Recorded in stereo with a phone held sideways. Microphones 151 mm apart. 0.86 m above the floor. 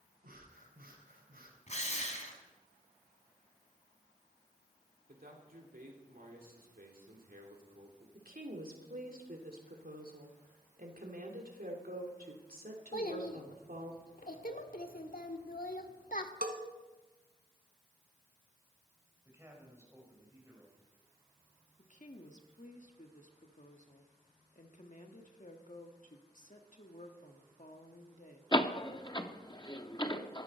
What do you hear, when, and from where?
0.2 s breathing: 85° right, 4 m
1.7 s a drill: 50° left (ahead or behind), 3 m
5.1 s a man speaking: 75° right (ahead or behind), 2.5 m
8.2 s a woman speaking: 75° right (ahead or behind), 3 m
12.9 s a child speaking: 70° left (ahead or behind), 1.7 m
16.4 s a bell: 65° right (ahead or behind), 1.9 m
19.2 s a man speaking: 20° right (ahead or behind), 4.5 m
21.8 s a woman speaking: 55° left (ahead or behind), 1.6 m
28.5 s a door slam: 30° left (ahead or behind), 0.9 m